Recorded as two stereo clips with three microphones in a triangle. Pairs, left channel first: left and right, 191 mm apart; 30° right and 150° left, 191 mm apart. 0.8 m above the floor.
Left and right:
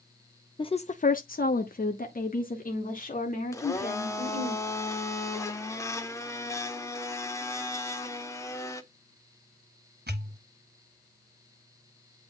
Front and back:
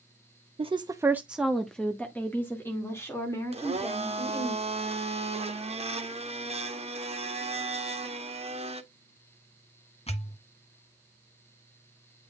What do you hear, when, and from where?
0.6 s a woman speaking: 130° left, 0.5 m; by 4.5 s 40° left, 3 m
3.5 s a blender: 150° left, 1.0 m
10.1 s a pop: 80° right, 1.1 m